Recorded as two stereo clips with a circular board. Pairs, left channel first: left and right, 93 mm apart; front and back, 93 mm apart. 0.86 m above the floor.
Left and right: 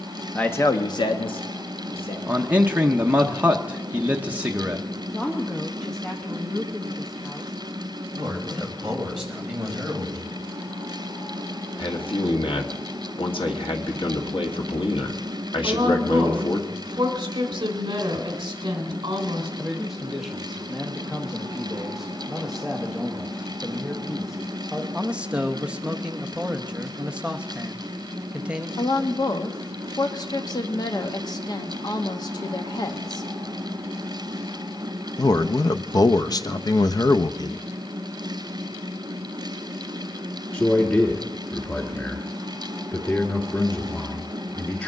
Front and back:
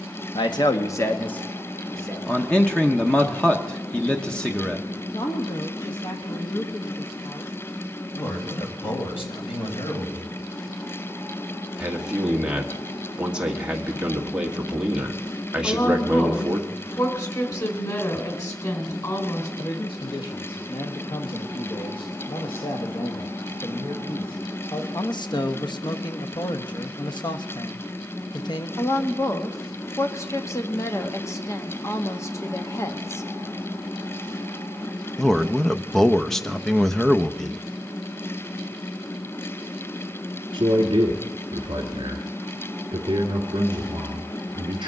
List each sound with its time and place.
0.3 s a man speaking: 15° left, 0.9 m; by 2.2 s 85° left, 2 m
2.3 s a man speaking: 55° right, 0.8 m
5.1 s a woman speaking: 10° left, 1.2 m
8.1 s a man speaking: 5° right, 4 m
11.8 s a man speaking: 100° left, 1.7 m
15.6 s a woman speaking: 50° right, 3.5 m
19.6 s a man speaking: 5° right, 1.3 m
24.9 s a man speaking: 15° right, 0.8 m
28.8 s a woman speaking: 55° left, 1.3 m
35.2 s a man speaking: 85° left, 0.6 m
40.5 s a man speaking: 155° left, 1.9 m